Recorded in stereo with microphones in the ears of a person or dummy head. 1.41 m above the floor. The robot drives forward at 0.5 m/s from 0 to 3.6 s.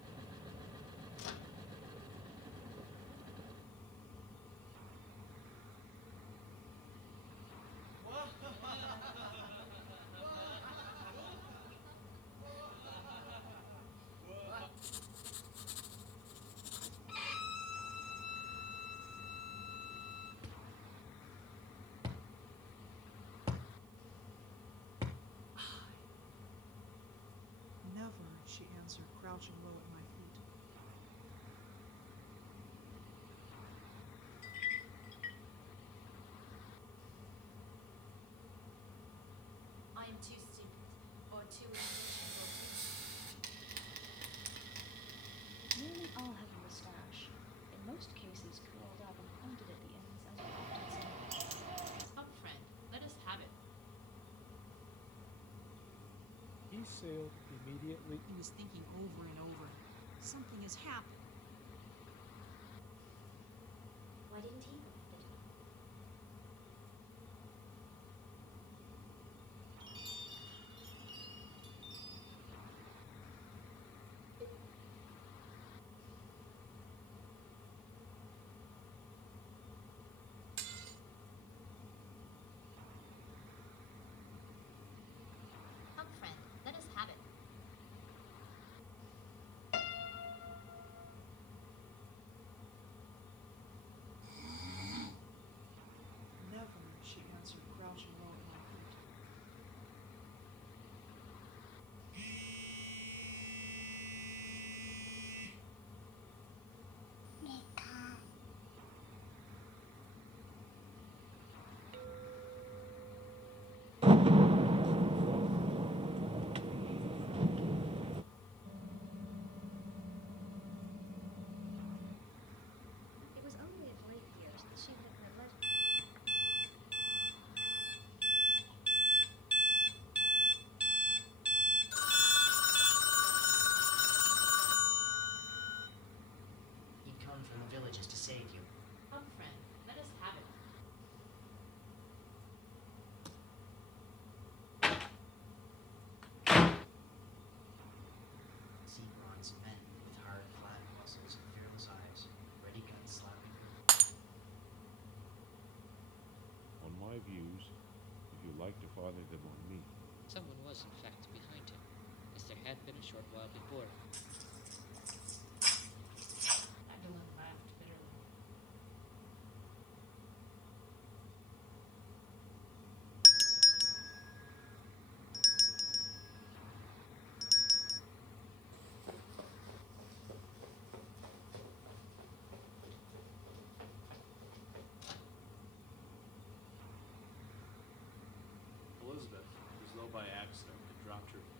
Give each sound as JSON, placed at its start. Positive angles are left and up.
{"t": 1.2, "sound": "a microwave", "side_deg": 70, "distance_m": 1.3}
{"t": 8.0, "sound": "laughter", "side_deg": -40, "distance_m": 2.5}
{"t": 14.8, "sound": "writing", "side_deg": 60, "distance_m": 1.5}
{"t": 17.1, "sound": "a violin", "side_deg": 0, "distance_m": 2.5}
{"t": 20.4, "sound": "a thud", "side_deg": -20, "distance_m": 3.5}
{"t": 25.6, "sound": "whispering", "side_deg": -75, "distance_m": 2.5}
{"t": 27.8, "sound": "a woman speaking", "side_deg": -55, "distance_m": 1.4}
{"t": 34.4, "sound": "a clink", "side_deg": 40, "distance_m": 1.3}
{"t": 40.0, "sound": "a woman speaking", "side_deg": -70, "distance_m": 5.5}
{"t": 41.7, "sound": "breathing", "side_deg": -55, "distance_m": 3.5}
{"t": 43.4, "sound": "frying", "side_deg": -50, "distance_m": 2.5}
{"t": 45.8, "sound": "a woman speaking", "side_deg": -5, "distance_m": 2.5}
{"t": 50.4, "sound": "a bird", "side_deg": -35, "distance_m": 2.5}
{"t": 52.2, "sound": "a woman speaking", "side_deg": -70, "distance_m": 3.0}
{"t": 56.7, "sound": "a man speaking", "side_deg": 10, "distance_m": 0.7}
{"t": 58.3, "sound": "a woman speaking", "side_deg": -75, "distance_m": 1.2}
{"t": 64.3, "sound": "a woman speaking", "side_deg": -30, "distance_m": 4.5}
{"t": 69.8, "sound": "a chime", "side_deg": -25, "distance_m": 2.5}
{"t": 74.4, "sound": "a cowbell", "side_deg": -10, "distance_m": 3.0}
{"t": 80.6, "sound": "dishes clattering", "side_deg": -45, "distance_m": 0.6}
{"t": 86.0, "sound": "a woman speaking", "side_deg": 70, "distance_m": 2.5}
{"t": 89.7, "sound": "a piano", "side_deg": 65, "distance_m": 1.1}
{"t": 94.2, "sound": "snoring", "side_deg": -45, "distance_m": 6.5}
{"t": 96.4, "sound": "a woman speaking", "side_deg": -30, "distance_m": 3.5}
{"t": 102.1, "sound": "a phone buzzing", "side_deg": -55, "distance_m": 5.0}
{"t": 107.2, "sound": "a child speaking", "side_deg": 60, "distance_m": 0.7}
{"t": 111.9, "sound": "a clink", "side_deg": -35, "distance_m": 0.9}
{"t": 114.0, "sound": "a door slam", "side_deg": -25, "distance_m": 0.6}
{"t": 118.7, "sound": "typing on a keyboard", "side_deg": -45, "distance_m": 8.0}
{"t": 123.3, "sound": "a woman speaking", "side_deg": -75, "distance_m": 1.9}
{"t": 125.6, "sound": "an alarm clock", "side_deg": -5, "distance_m": 1.2}
{"t": 131.9, "sound": "a phone ringing", "side_deg": 65, "distance_m": 2.0}
{"t": 137.1, "sound": "a man speaking", "side_deg": -80, "distance_m": 5.0}
{"t": 139.1, "sound": "a woman speaking", "side_deg": -50, "distance_m": 5.0}
{"t": 143.2, "sound": "typing on a keyboard", "side_deg": -30, "distance_m": 1.8}
{"t": 144.8, "sound": "a door slam", "side_deg": 0, "distance_m": 0.5}
{"t": 148.9, "sound": "a man speaking", "side_deg": -65, "distance_m": 5.5}
{"t": 153.9, "sound": "breaking glass", "side_deg": -55, "distance_m": 0.9}
{"t": 156.8, "sound": "a man speaking", "side_deg": -35, "distance_m": 0.6}
{"t": 160.3, "sound": "a man speaking", "side_deg": 35, "distance_m": 1.4}
{"t": 164.1, "sound": "tearing paper", "side_deg": -35, "distance_m": 3.5}
{"t": 166.8, "sound": "a woman speaking", "side_deg": -35, "distance_m": 6.0}
{"t": 173.2, "sound": "a doorbell", "side_deg": 0, "distance_m": 0.7}
{"t": 178.7, "sound": "running footsteps", "side_deg": -50, "distance_m": 3.0}
{"t": 185.0, "sound": "a microwave", "side_deg": 90, "distance_m": 1.4}
{"t": 189.0, "sound": "a man speaking", "side_deg": -10, "distance_m": 3.0}